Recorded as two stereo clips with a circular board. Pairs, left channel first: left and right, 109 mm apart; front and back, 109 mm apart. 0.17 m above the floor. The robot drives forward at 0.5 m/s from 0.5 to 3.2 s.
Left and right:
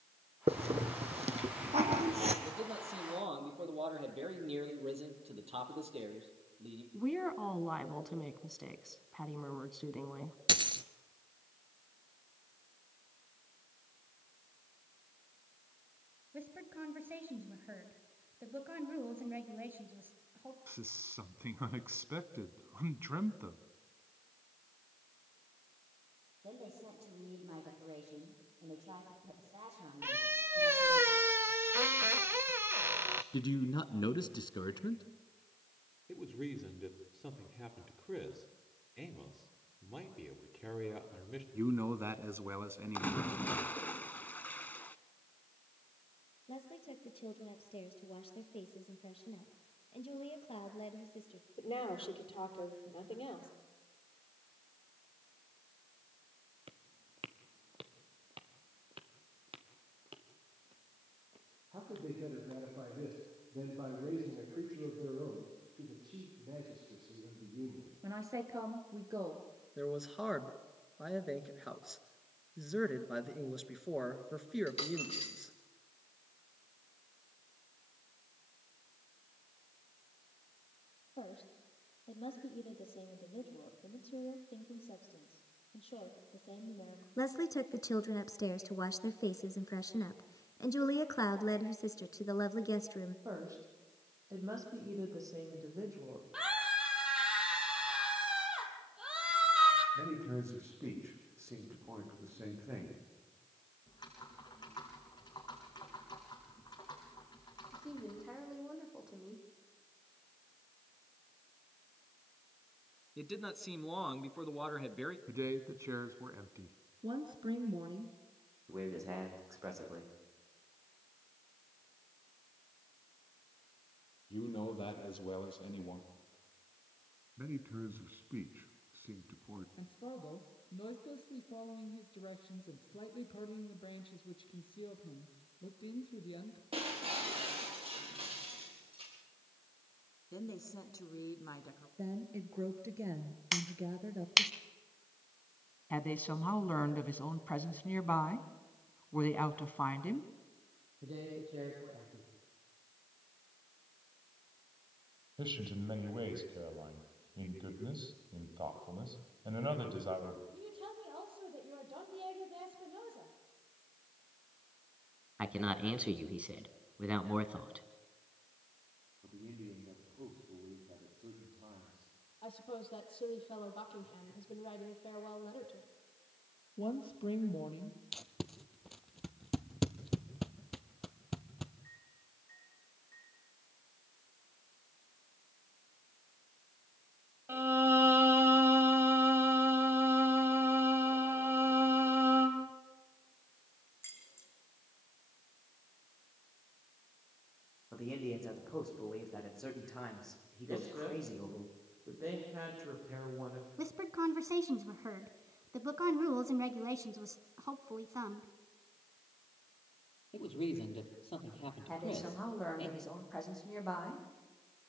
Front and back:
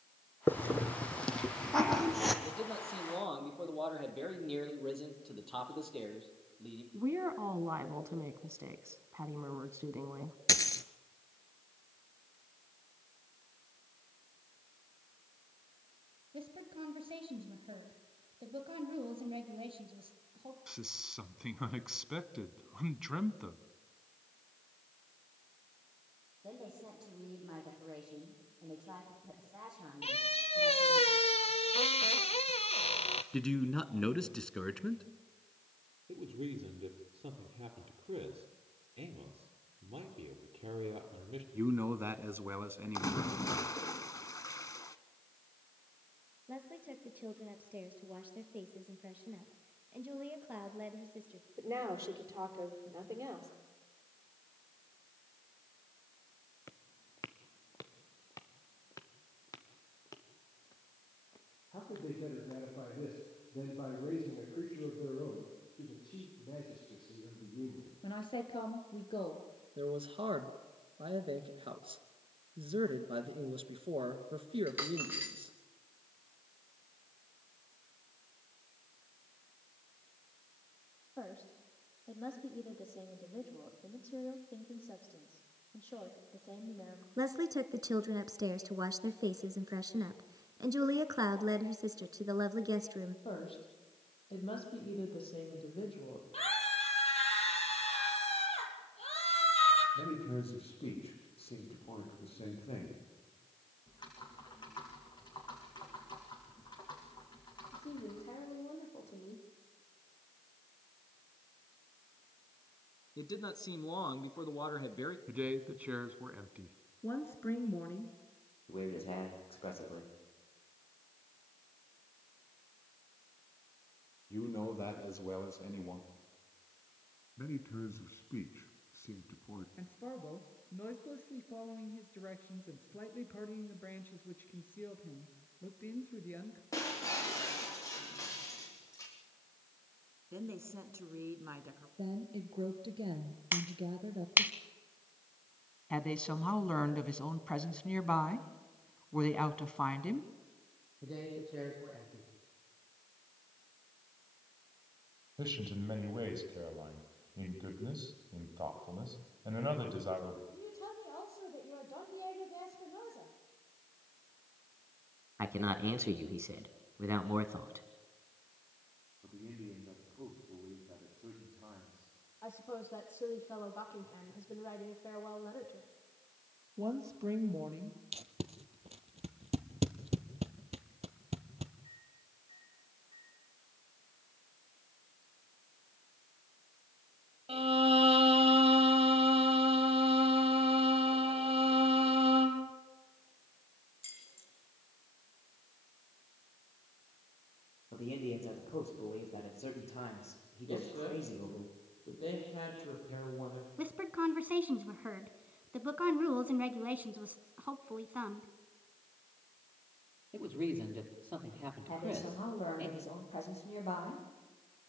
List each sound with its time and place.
0.5 s a hiss: 75° right, 3 m; by 2.3 s 90° right, 2.5 m
2.4 s a man speaking: 85° right, 5.5 m
6.9 s a woman speaking: straight behind, 1.2 m
10.5 s a dropped coin: 55° right, 0.8 m
16.3 s a woman speaking: 160° right, 3.5 m
20.7 s a man speaking: 105° right, 1.1 m
26.4 s a woman speaking: 95° right, 7.5 m
30.0 s a squeak: 20° right, 1.4 m
33.3 s a man speaking: 80° left, 1.4 m
36.1 s a man speaking: 175° right, 2.5 m
41.5 s a man speaking: 130° right, 1.2 m
43.0 s a splash: 30° left, 0.8 m
46.5 s a woman speaking: 105° left, 4 m
51.6 s a woman speaking: 115° left, 4 m
56.7 s footsteps: 65° right, 0.9 m; by 62.6 s 55° right, 4 m
61.7 s a man speaking: 45° right, 7 m
68.0 s a woman speaking: 35° right, 3.5 m
69.8 s a man speaking: 175° right, 2.5 m
74.7 s a dropped coin: 110° left, 3 m
81.2 s a woman speaking: 75° left, 6.5 m
87.2 s a woman speaking: 135° left, 1.5 m
93.2 s a woman speaking: 30° right, 7 m
96.3 s a scream: 5° right, 6 m
100.0 s a man speaking: 25° right, 8.5 m
103.9 s typing on a keyboard: 45° left, 7 m
107.7 s a woman speaking: 5° right, 7 m
113.2 s a man speaking: straight ahead, 1.4 m
115.3 s a man speaking: 120° right, 1.5 m
117.0 s a woman speaking: 65° right, 2 m
118.7 s a man speaking: 30° right, 7 m
124.3 s a man speaking: 60° left, 5 m
127.4 s a man speaking: 40° right, 1.7 m
129.8 s a man speaking: 70° left, 2.5 m
136.7 s breaking glass: 60° right, 9.5 m
140.3 s a woman speaking: 125° left, 2 m
142.0 s a woman speaking: 150° right, 2.5 m
143.5 s a finger snap: 175° right, 1.0 m
145.9 s a woman speaking: 60° left, 1.4 m
151.0 s a man speaking: 95° right, 6.5 m
155.4 s a man speaking: 130° right, 5 m
160.5 s a woman speaking: 60° right, 6.5 m
165.4 s a man speaking: 150° right, 1.9 m
169.2 s a man speaking: 110° right, 6.5 m
172.4 s a woman speaking: 65° left, 5 m
176.8 s a woman speaking: 120° left, 3 m
178.1 s tape being pulled: straight behind, 0.9 m
181.8 s a microwave: 25° left, 7.5 m
187.5 s a violin: 155° right, 3 m
194.0 s keys jangling: 25° left, 5.5 m
197.9 s a man speaking: 5° left, 8 m
200.7 s a man speaking: 25° right, 9 m
203.8 s a woman speaking: 115° right, 1.6 m
210.3 s a man speaking: 105° left, 4.5 m
211.9 s a woman speaking: 5° left, 7 m